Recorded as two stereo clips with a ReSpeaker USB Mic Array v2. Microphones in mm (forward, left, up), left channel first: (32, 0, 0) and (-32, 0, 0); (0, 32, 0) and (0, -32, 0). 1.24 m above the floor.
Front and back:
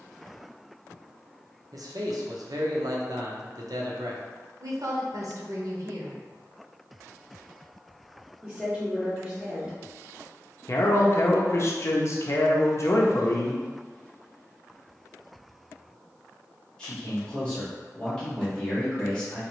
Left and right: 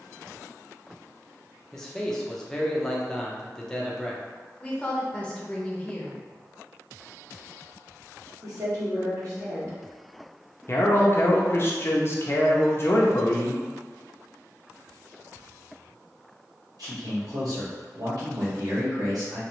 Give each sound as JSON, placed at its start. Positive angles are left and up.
{"t": 1.7, "sound": "a man speaking", "azimuth_deg": 170, "distance_m": 0.7}
{"t": 4.6, "sound": "a woman speaking", "azimuth_deg": 165, "distance_m": 0.9}
{"t": 8.4, "sound": "a woman speaking", "azimuth_deg": -110, "distance_m": 1.9}
{"t": 10.7, "sound": "a man speaking", "azimuth_deg": 40, "distance_m": 0.5}
{"t": 16.8, "sound": "a man speaking", "azimuth_deg": -75, "distance_m": 1.7}